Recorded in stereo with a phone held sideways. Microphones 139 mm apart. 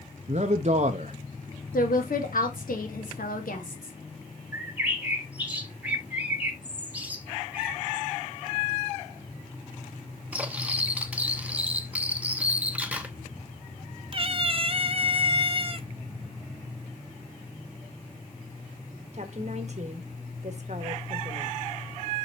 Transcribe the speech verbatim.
You have a daughter. Sir Wilfrid outstayed his fellow guests. Chapter nineteen, The Scarlet Pimpernel.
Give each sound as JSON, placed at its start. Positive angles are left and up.
{"t": 0.3, "sound": "a man speaking", "side_deg": -50, "distance_m": 0.6}
{"t": 1.7, "sound": "a woman speaking", "side_deg": 80, "distance_m": 2.0}
{"t": 4.5, "sound": "a bird", "side_deg": -10, "distance_m": 1.3}
{"t": 10.3, "sound": "cutlery clinking", "side_deg": -10, "distance_m": 0.9}
{"t": 14.1, "sound": "a cat meowing", "side_deg": -40, "distance_m": 0.7}
{"t": 19.1, "sound": "a woman speaking", "side_deg": -50, "distance_m": 1.5}